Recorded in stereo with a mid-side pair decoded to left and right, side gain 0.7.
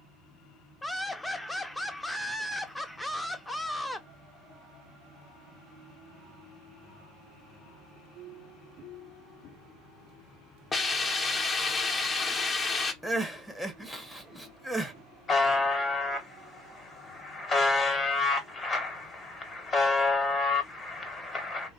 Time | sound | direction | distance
0.8 | laughter | 5° left | 0.7 m
10.7 | a hiss | 25° left | 0.8 m
13.0 | crying | 5° right | 0.8 m
15.3 | a buzzer | 25° left | 1.1 m